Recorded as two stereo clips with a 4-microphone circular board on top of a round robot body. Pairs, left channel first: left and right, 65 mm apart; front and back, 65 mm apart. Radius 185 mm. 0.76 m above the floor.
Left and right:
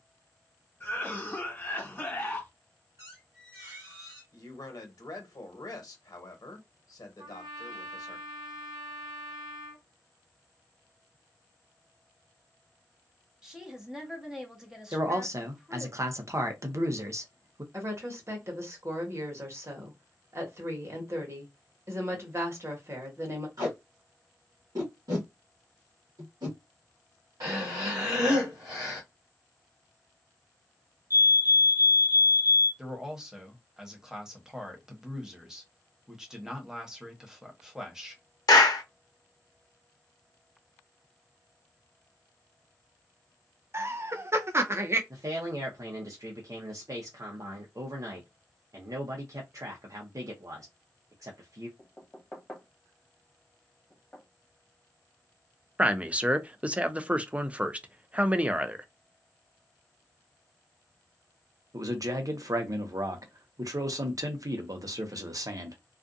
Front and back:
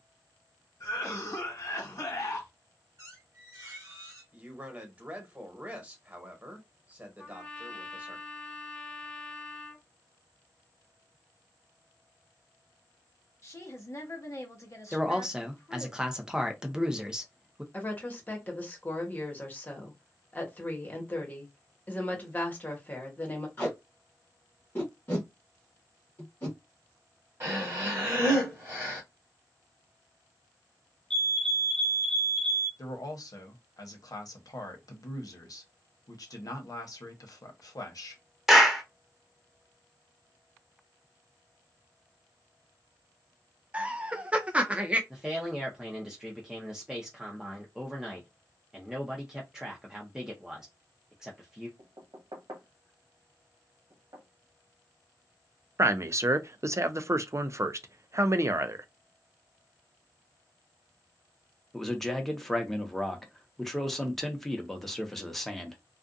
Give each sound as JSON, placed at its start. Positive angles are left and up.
{"t": 0.8, "sound": "a cough", "azimuth_deg": 30, "distance_m": 1.3}
{"t": 3.0, "sound": "a squeak", "azimuth_deg": -135, "distance_m": 0.9}
{"t": 4.3, "sound": "a man speaking", "azimuth_deg": 115, "distance_m": 1.2}
{"t": 7.2, "sound": "a trumpet", "azimuth_deg": -75, "distance_m": 0.6}
{"t": 13.4, "sound": "a woman speaking", "azimuth_deg": -10, "distance_m": 1.4}
{"t": 14.9, "sound": "a man speaking", "azimuth_deg": -105, "distance_m": 0.8}
{"t": 17.7, "sound": "a woman speaking", "azimuth_deg": -55, "distance_m": 1.3}
{"t": 23.6, "sound": "tape being pulled", "azimuth_deg": -60, "distance_m": 0.6}
{"t": 27.4, "sound": "breathing", "azimuth_deg": -125, "distance_m": 1.2}
{"t": 31.1, "sound": "a fire alarm", "azimuth_deg": -70, "distance_m": 2.0}
{"t": 32.8, "sound": "a man speaking", "azimuth_deg": -5, "distance_m": 1.1}
{"t": 38.5, "sound": "a clap", "azimuth_deg": 95, "distance_m": 0.9}
{"t": 43.7, "sound": "laughter", "azimuth_deg": -115, "distance_m": 0.5}
{"t": 45.1, "sound": "a man speaking", "azimuth_deg": -100, "distance_m": 0.9}
{"t": 51.8, "sound": "knocking", "azimuth_deg": 160, "distance_m": 0.9}
{"t": 55.8, "sound": "a man speaking", "azimuth_deg": -155, "distance_m": 0.5}
{"t": 61.7, "sound": "a man speaking", "azimuth_deg": -85, "distance_m": 0.9}